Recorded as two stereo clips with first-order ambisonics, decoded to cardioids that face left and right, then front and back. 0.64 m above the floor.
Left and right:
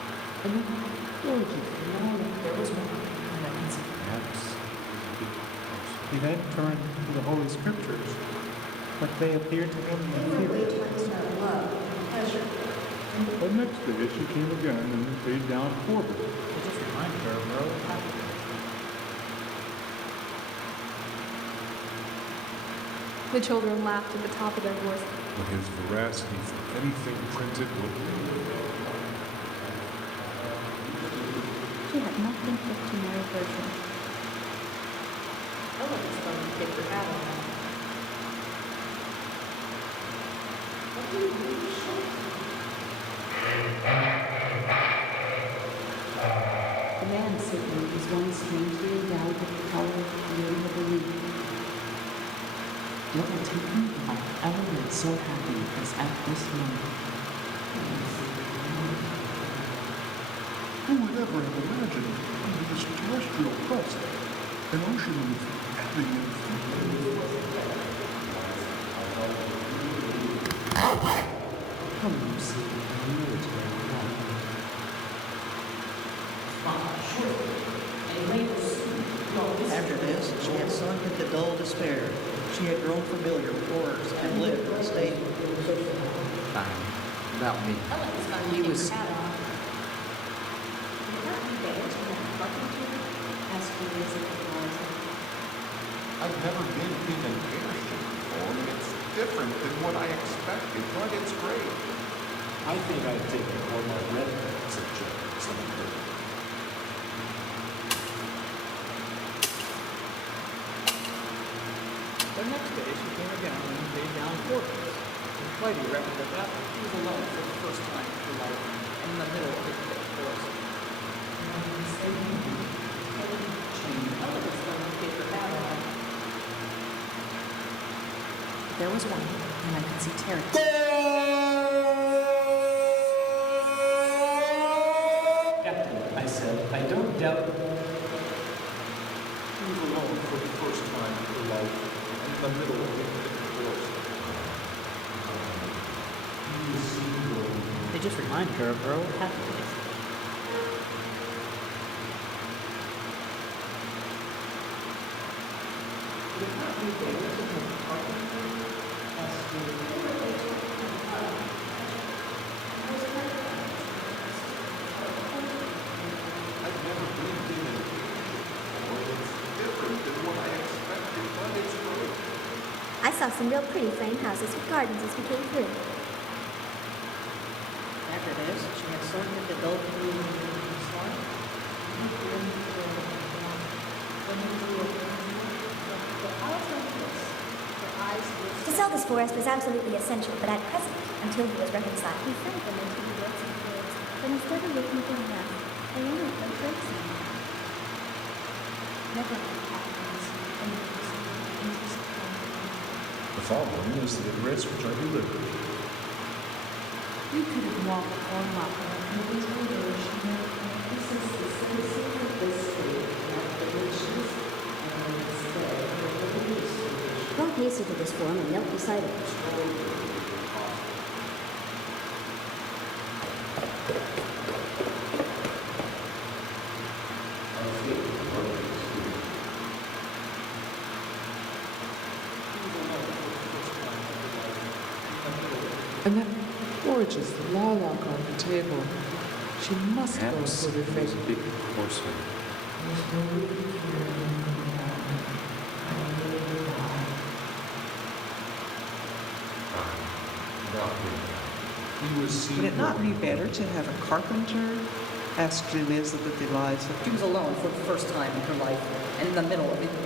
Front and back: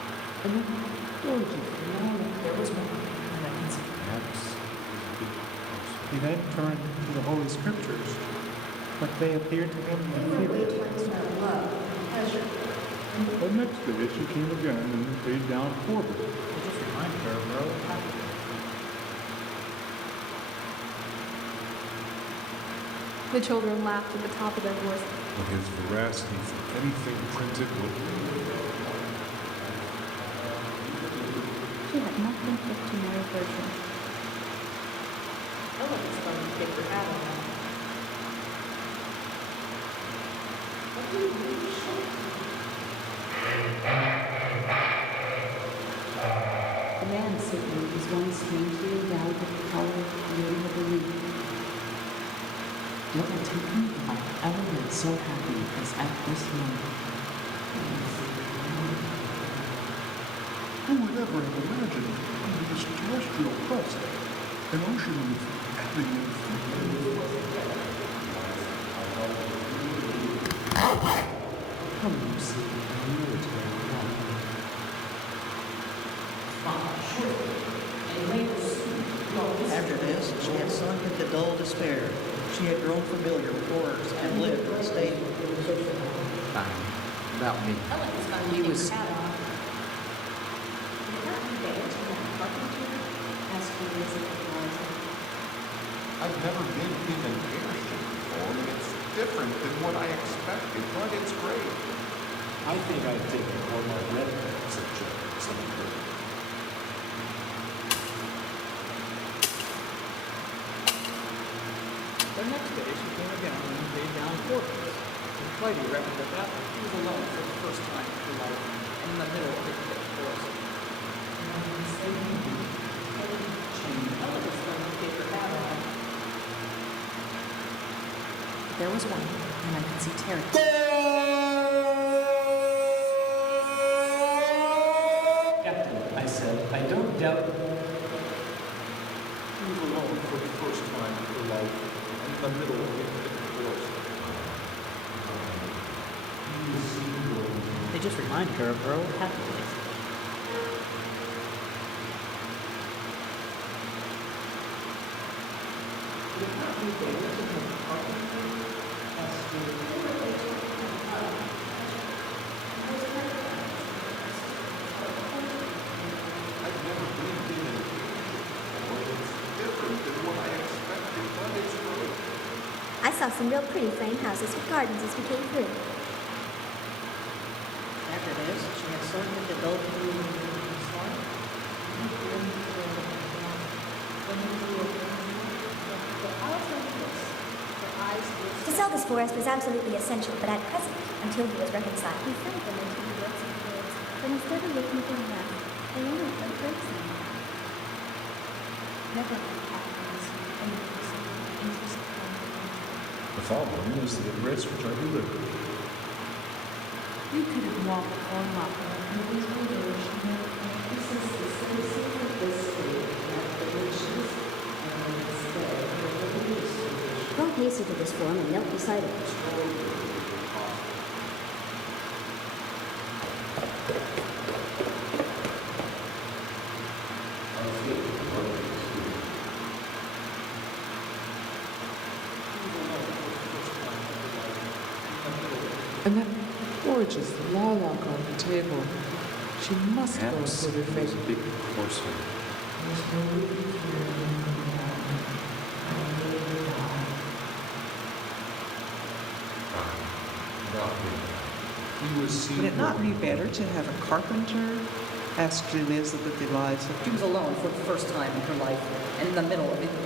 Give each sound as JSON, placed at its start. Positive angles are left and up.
{"t": 0.4, "sound": "a woman speaking", "azimuth_deg": 5, "distance_m": 0.7}
{"t": 2.3, "sound": "a woman speaking", "azimuth_deg": 10, "distance_m": 1.2}
{"t": 3.9, "sound": "a man speaking", "azimuth_deg": -45, "distance_m": 0.7}
{"t": 6.1, "sound": "a man speaking", "azimuth_deg": 135, "distance_m": 0.7}
{"t": 10.1, "sound": "a woman speaking", "azimuth_deg": 165, "distance_m": 2.5}
{"t": 13.4, "sound": "a man speaking", "azimuth_deg": 125, "distance_m": 0.6}
{"t": 16.5, "sound": "a man speaking", "azimuth_deg": -95, "distance_m": 0.7}
{"t": 23.3, "sound": "a woman speaking", "azimuth_deg": -130, "distance_m": 0.6}
{"t": 25.4, "sound": "a man speaking", "azimuth_deg": -145, "distance_m": 0.8}
{"t": 28.0, "sound": "a man speaking", "azimuth_deg": 95, "distance_m": 4.5}
{"t": 31.9, "sound": "a woman speaking", "azimuth_deg": 160, "distance_m": 0.6}
{"t": 35.8, "sound": "a woman speaking", "azimuth_deg": 40, "distance_m": 1.8}
{"t": 41.0, "sound": "a woman speaking", "azimuth_deg": 170, "distance_m": 2.5}
{"t": 43.3, "sound": "breathing", "azimuth_deg": 115, "distance_m": 2.0}
{"t": 47.0, "sound": "a woman speaking", "azimuth_deg": 70, "distance_m": 0.9}
{"t": 53.1, "sound": "a woman speaking", "azimuth_deg": -85, "distance_m": 0.9}
{"t": 57.5, "sound": "a woman speaking", "azimuth_deg": 125, "distance_m": 2.5}
{"t": 60.9, "sound": "a man speaking", "azimuth_deg": -115, "distance_m": 0.8}
{"t": 66.7, "sound": "a man speaking", "azimuth_deg": 100, "distance_m": 4.5}
{"t": 70.5, "sound": "a zipper", "azimuth_deg": -35, "distance_m": 0.7}
{"t": 71.8, "sound": "a woman speaking", "azimuth_deg": 45, "distance_m": 1.2}
{"t": 76.5, "sound": "a man speaking", "azimuth_deg": 75, "distance_m": 3.0}
{"t": 79.7, "sound": "a man speaking", "azimuth_deg": -20, "distance_m": 0.9}
{"t": 84.2, "sound": "a man speaking", "azimuth_deg": 85, "distance_m": 1.7}
{"t": 86.5, "sound": "a man speaking", "azimuth_deg": -150, "distance_m": 0.6}
{"t": 87.9, "sound": "a woman speaking", "azimuth_deg": -160, "distance_m": 1.8}
{"t": 91.1, "sound": "a woman speaking", "azimuth_deg": 70, "distance_m": 1.5}
{"t": 96.2, "sound": "a man speaking", "azimuth_deg": -50, "distance_m": 0.9}
{"t": 102.7, "sound": "a man speaking", "azimuth_deg": 160, "distance_m": 1.3}
{"t": 107.9, "sound": "a pop", "azimuth_deg": 15, "distance_m": 0.6}
{"t": 112.4, "sound": "a man speaking", "azimuth_deg": -25, "distance_m": 0.6}
{"t": 116.7, "sound": "a man speaking", "azimuth_deg": 25, "distance_m": 0.9}
{"t": 121.4, "sound": "a woman speaking", "azimuth_deg": 145, "distance_m": 4.0}
{"t": 124.2, "sound": "a woman speaking", "azimuth_deg": 45, "distance_m": 1.6}
{"t": 128.7, "sound": "a woman speaking", "azimuth_deg": 70, "distance_m": 0.6}
{"t": 130.5, "sound": "a shout", "azimuth_deg": -170, "distance_m": 1.1}
{"t": 135.6, "sound": "a man speaking", "azimuth_deg": -160, "distance_m": 2.0}
{"t": 139.6, "sound": "a man speaking", "azimuth_deg": 65, "distance_m": 1.6}
{"t": 144.2, "sound": "a man speaking", "azimuth_deg": 180, "distance_m": 5.0}
{"t": 147.9, "sound": "a man speaking", "azimuth_deg": -20, "distance_m": 0.6}
{"t": 150.5, "sound": "a piano", "azimuth_deg": -170, "distance_m": 3.5}
{"t": 156.3, "sound": "a woman speaking", "azimuth_deg": 175, "distance_m": 1.3}
{"t": 159.8, "sound": "a woman speaking", "azimuth_deg": 170, "distance_m": 4.5}
{"t": 166.6, "sound": "a man speaking", "azimuth_deg": 135, "distance_m": 1.7}
{"t": 173.0, "sound": "a woman speaking", "azimuth_deg": -50, "distance_m": 0.5}
{"t": 178.1, "sound": "a man speaking", "azimuth_deg": 75, "distance_m": 1.2}
{"t": 179.9, "sound": "a woman speaking", "azimuth_deg": 130, "distance_m": 1.4}
{"t": 186.2, "sound": "a woman speaking", "azimuth_deg": 45, "distance_m": 1.1}
{"t": 188.7, "sound": "a woman speaking", "azimuth_deg": -110, "distance_m": 0.7}
{"t": 192.2, "sound": "a woman speaking", "azimuth_deg": 70, "distance_m": 0.8}
{"t": 199.1, "sound": "a woman speaking", "azimuth_deg": 5, "distance_m": 1.3}
{"t": 203.4, "sound": "a man speaking", "azimuth_deg": -120, "distance_m": 0.8}
{"t": 207.3, "sound": "a woman speaking", "azimuth_deg": -40, "distance_m": 1.0}
{"t": 208.8, "sound": "a woman speaking", "azimuth_deg": -160, "distance_m": 1.7}
{"t": 210.9, "sound": "a woman speaking", "azimuth_deg": 125, "distance_m": 2.0}
{"t": 217.4, "sound": "a woman speaking", "azimuth_deg": -10, "distance_m": 0.6}
{"t": 219.2, "sound": "a man speaking", "azimuth_deg": 155, "distance_m": 1.7}
{"t": 223.2, "sound": "footsteps", "azimuth_deg": -135, "distance_m": 1.1}
{"t": 227.6, "sound": "a man speaking", "azimuth_deg": 145, "distance_m": 3.5}
{"t": 232.5, "sound": "a man speaking", "azimuth_deg": 70, "distance_m": 1.5}
{"t": 236.1, "sound": "a woman speaking", "azimuth_deg": -135, "distance_m": 0.6}
{"t": 240.1, "sound": "a man speaking", "azimuth_deg": 90, "distance_m": 0.8}
{"t": 242.8, "sound": "a woman speaking", "azimuth_deg": 175, "distance_m": 3.0}
{"t": 249.7, "sound": "a man speaking", "azimuth_deg": -160, "distance_m": 1.0}
{"t": 252.6, "sound": "a woman speaking", "azimuth_deg": 155, "distance_m": 0.5}
{"t": 257.0, "sound": "a man speaking", "azimuth_deg": 130, "distance_m": 1.1}